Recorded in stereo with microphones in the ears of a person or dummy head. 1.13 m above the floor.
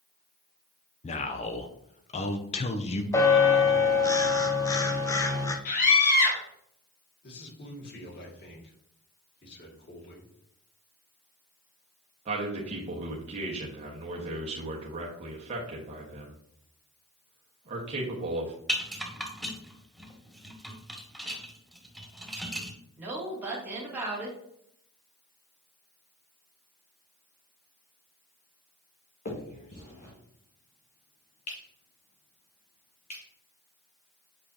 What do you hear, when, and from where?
1.0 s a man speaking: 25° left (ahead or behind), 0.6 m
3.1 s a bell: 10° left (ahead or behind), 0.6 m
5.7 s a scream: 45° left (ahead or behind), 2.5 m
7.2 s a man speaking: 55° left (ahead or behind), 2.5 m
12.3 s a man speaking: 35° right (ahead or behind), 1.5 m
18.7 s a rattle: 5° left (ahead or behind), 1.8 m
23.0 s a woman speaking: 15° right (ahead or behind), 2 m
29.2 s a finger snap: 45° left (ahead or behind), 1.9 m